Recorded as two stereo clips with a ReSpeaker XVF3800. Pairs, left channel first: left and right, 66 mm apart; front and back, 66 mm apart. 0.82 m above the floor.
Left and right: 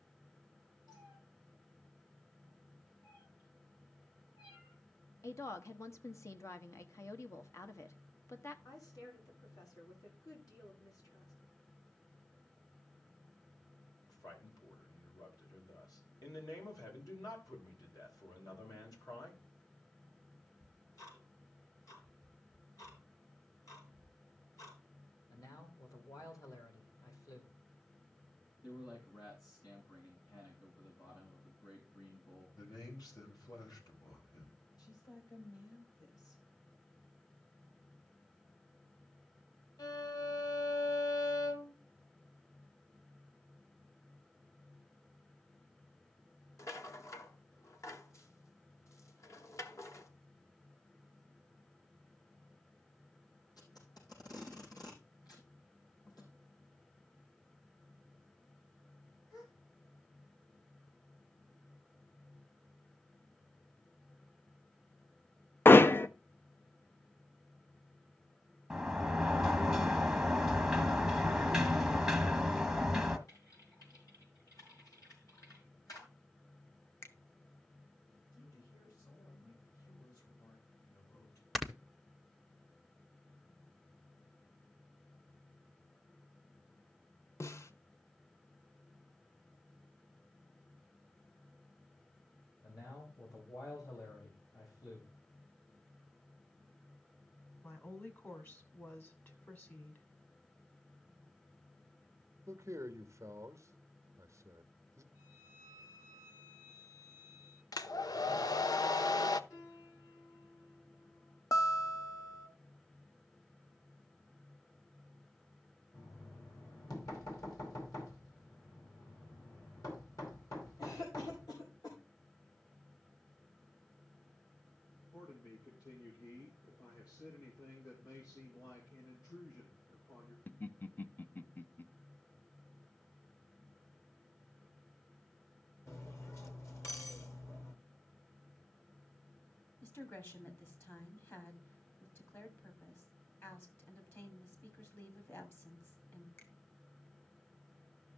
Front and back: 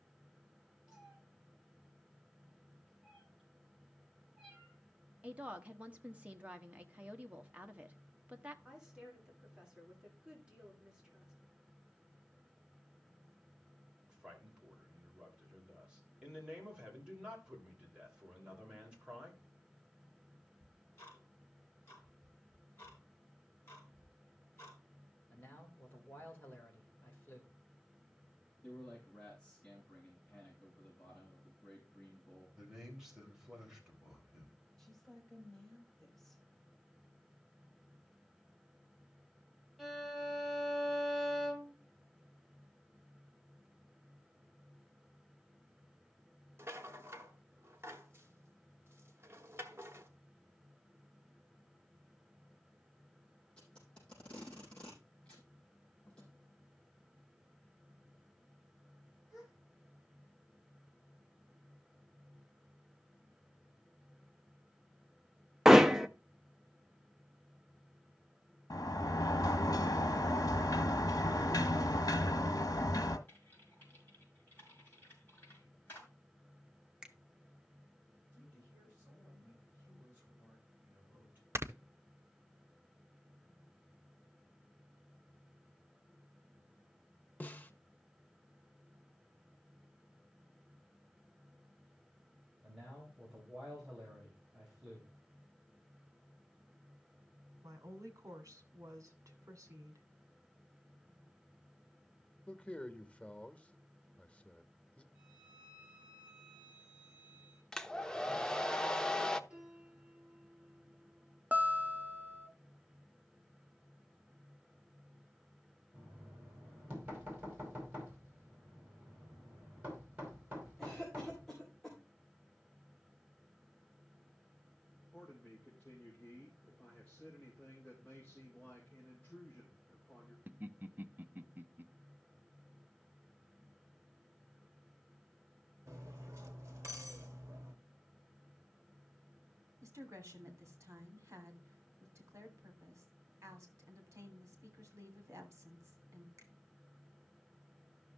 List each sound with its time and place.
0.9 s a cat meowing: 105° left, 5.5 m; by 4.8 s 85° left, 6 m
5.2 s a woman speaking: 120° left, 1.1 m
8.7 s a woman speaking: 105° left, 3 m
14.1 s a man speaking: 105° left, 3.5 m
20.6 s ticking: 55° left, 5 m
25.3 s a man speaking: 60° left, 3 m
28.6 s a man speaking: 80° left, 5.5 m
32.6 s a man speaking: 100° left, 4 m
34.8 s a woman speaking: 85° left, 3.5 m
39.8 s a violin: 95° left, 1.6 m
46.6 s a rattle: 130° left, 1.2 m
53.6 s tape being pulled: 75° left, 5.5 m
59.3 s a gasp: 110° left, 6 m
65.7 s hammering: 105° left, 0.6 m
68.7 s a sliding door: 5° right, 1.4 m
73.3 s typing on a keyboard: 60° left, 5.5 m
77.0 s a finger snap: 110° left, 0.9 m
78.3 s a man speaking: 120° left, 8 m
81.5 s snoring: straight behind, 0.7 m
87.4 s a snare drum: 60° left, 0.7 m
92.6 s a man speaking: 100° left, 3.5 m
97.6 s a woman speaking: 145° left, 2 m
102.5 s a man speaking: 65° right, 1.1 m
105.2 s a violin: 115° left, 4.5 m
107.7 s a hair dryer: 80° left, 0.6 m
109.5 s a piano: 105° left, 8 m
111.5 s a guitar: 120° left, 0.8 m
115.9 s knocking: 120° left, 4.5 m
120.8 s a cough: 85° left, 3.5 m
125.1 s a man speaking: 70° left, 3.5 m
130.5 s laughter: 135° left, 0.6 m
135.9 s cutlery clinking: 135° left, 1.8 m
139.8 s a woman speaking: 140° left, 2.5 m
146.4 s a finger snap: 145° left, 2 m